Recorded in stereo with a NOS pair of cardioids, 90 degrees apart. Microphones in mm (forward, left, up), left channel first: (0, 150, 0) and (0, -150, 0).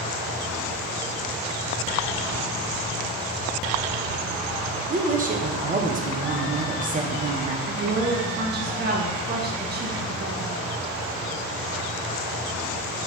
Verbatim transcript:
We wish it would always be one another, said the young man. The little conscious crowd flushed the cheek.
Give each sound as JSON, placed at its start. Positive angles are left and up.
{"t": 4.9, "sound": "a woman speaking", "azimuth_deg": -25, "distance_m": 1.4}
{"t": 7.7, "sound": "a woman speaking", "azimuth_deg": -35, "distance_m": 1.7}